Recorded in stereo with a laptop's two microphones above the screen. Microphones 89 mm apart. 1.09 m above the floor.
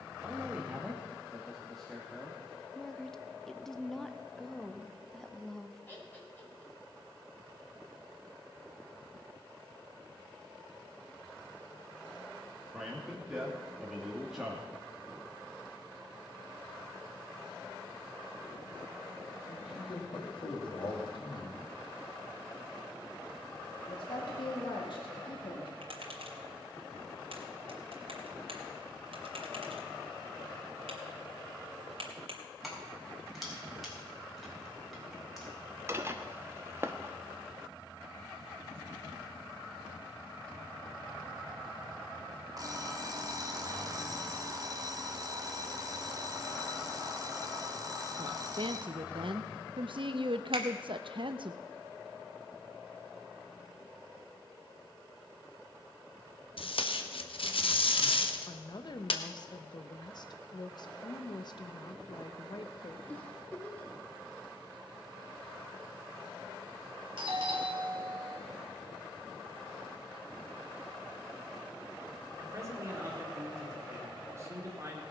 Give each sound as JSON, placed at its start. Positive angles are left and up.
{"t": 0.2, "sound": "a man speaking", "side_deg": -20, "distance_m": 2.0}
{"t": 2.8, "sound": "a woman speaking", "side_deg": 5, "distance_m": 0.6}
{"t": 5.9, "sound": "laughter", "side_deg": 20, "distance_m": 7.0}
{"t": 12.7, "sound": "a man speaking", "side_deg": -5, "distance_m": 2.5}
{"t": 19.5, "sound": "a man speaking", "side_deg": 60, "distance_m": 2.5}
{"t": 23.9, "sound": "a woman speaking", "side_deg": 60, "distance_m": 2.0}
{"t": 25.8, "sound": "tapping", "side_deg": -80, "distance_m": 2.5}
{"t": 32.6, "sound": "keys jangling", "side_deg": 0, "distance_m": 4.5}
{"t": 35.9, "sound": "dishes clattering", "side_deg": -25, "distance_m": 1.0}
{"t": 42.6, "sound": "an alarm clock", "side_deg": -40, "distance_m": 1.3}
{"t": 48.2, "sound": "a woman speaking", "side_deg": -60, "distance_m": 0.7}
{"t": 50.5, "sound": "a finger snap", "side_deg": -65, "distance_m": 2.0}
{"t": 56.6, "sound": "tape being pulled", "side_deg": 70, "distance_m": 1.0}
{"t": 58.5, "sound": "a woman speaking", "side_deg": 50, "distance_m": 0.8}
{"t": 63.1, "sound": "a giggle", "side_deg": 15, "distance_m": 2.5}
{"t": 67.2, "sound": "a doorbell", "side_deg": -65, "distance_m": 2.0}
{"t": 72.4, "sound": "a man speaking", "side_deg": -30, "distance_m": 2.0}